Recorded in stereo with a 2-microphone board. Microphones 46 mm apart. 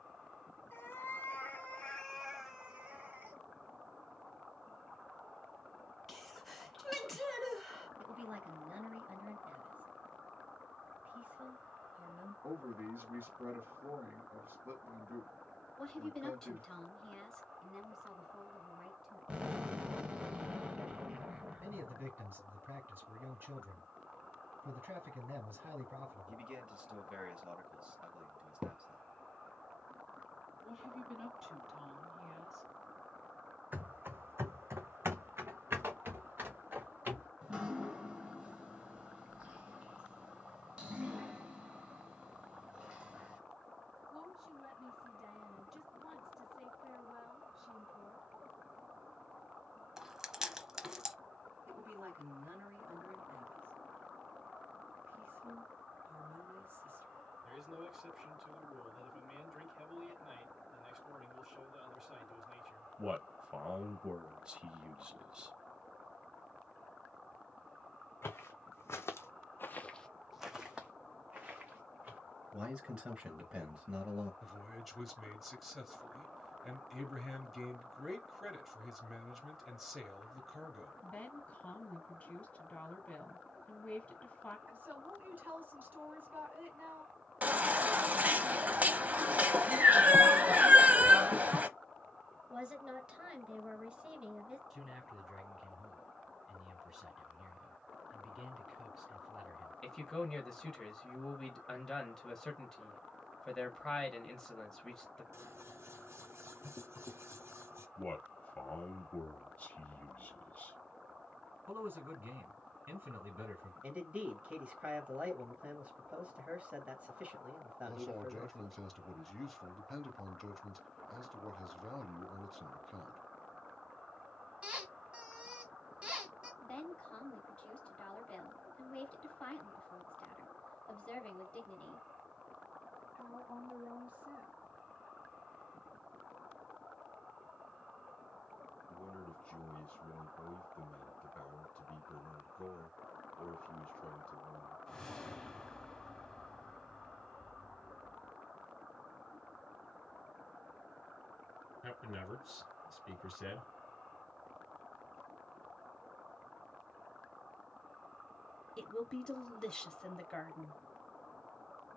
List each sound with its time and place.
0.7 s a cat meowing: 60° left (ahead or behind), 1.5 m; by 3.4 s 40° right (ahead or behind), 1.3 m
6.1 s a sneeze: 5° left (ahead or behind), 1.2 m
8.0 s a woman speaking: 35° right (ahead or behind), 1.3 m
12.4 s a man speaking: 50° right (ahead or behind), 1.8 m
15.8 s a woman speaking: 10° left (ahead or behind), 1.3 m
17.6 s a woman speaking: 10° right (ahead or behind), 1.6 m
19.3 s an explosion: 20° right (ahead or behind), 0.9 m
21.6 s a man speaking: 45° right (ahead or behind), 2.5 m
26.3 s a man speaking: 20° right (ahead or behind), 1.2 m
28.6 s a thud: 25° right (ahead or behind), 0.8 m
30.6 s a woman speaking: 10° right (ahead or behind), 1.9 m
33.7 s running footsteps: 35° right (ahead or behind), 0.6 m; by 37.3 s 45° right (ahead or behind), 1.9 m
37.4 s dripping: 20° right (ahead or behind), 1.2 m
44.1 s a woman speaking: 5° right (ahead or behind), 2 m
50.0 s chewing: 10° right (ahead or behind), 0.7 m
51.7 s a woman speaking: 50° right (ahead or behind), 2 m
57.4 s a man speaking: 5° right (ahead or behind), 1.9 m
63.0 s a man speaking: 20° right (ahead or behind), 0.9 m
68.2 s footsteps: 65° left (ahead or behind), 1.3 m; by 72.2 s 35° right (ahead or behind), 2.0 m
72.5 s a man speaking: 20° right (ahead or behind), 0.9 m
74.4 s a man speaking: 5° right (ahead or behind), 1.2 m
81.0 s a woman speaking: 30° left (ahead or behind), 1.3 m
84.7 s a woman speaking: 40° right (ahead or behind), 2.5 m
87.4 s a baby crying: 35° right (ahead or behind), 0.7 m
92.5 s a woman speaking: 20° right (ahead or behind), 1.1 m
94.7 s a man speaking: 10° right (ahead or behind), 2.5 m
99.8 s a man speaking: 10° left (ahead or behind), 1.2 m
105.3 s scissors: 75° right (ahead or behind), 1.1 m
108.0 s a man speaking: 30° left (ahead or behind), 1.1 m
111.7 s a man speaking: 50° right (ahead or behind), 2.5 m
113.8 s a man speaking: 30° right (ahead or behind), 1.4 m
117.9 s a man speaking: centre (ahead or behind), 0.9 m
124.6 s a squeak: 25° right (ahead or behind), 1.5 m
126.6 s a woman speaking: 25° left (ahead or behind), 1.0 m
133.2 s a woman speaking: 35° right (ahead or behind), 1.9 m
138.9 s a man speaking: 20° left (ahead or behind), 1.3 m
144.9 s a whoosh: 15° left (ahead or behind), 0.7 m
151.8 s a man speaking: 10° right (ahead or behind), 2.5 m
158.8 s a woman speaking: 15° left (ahead or behind), 0.9 m